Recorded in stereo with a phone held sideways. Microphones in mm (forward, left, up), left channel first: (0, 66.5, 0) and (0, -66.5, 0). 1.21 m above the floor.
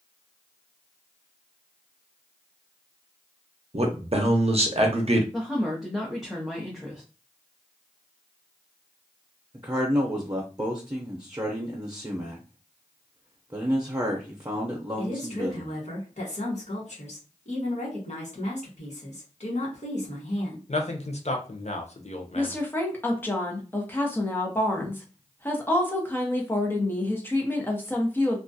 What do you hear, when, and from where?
3.7 s a man speaking: 50° right (ahead or behind), 0.6 m
5.3 s a woman speaking: centre (ahead or behind), 0.6 m
9.5 s a man speaking: 30° right (ahead or behind), 0.5 m
15.0 s a woman speaking: 65° left (ahead or behind), 1.2 m
20.7 s a man speaking: 55° left (ahead or behind), 0.6 m
22.4 s a woman speaking: 15° left (ahead or behind), 0.7 m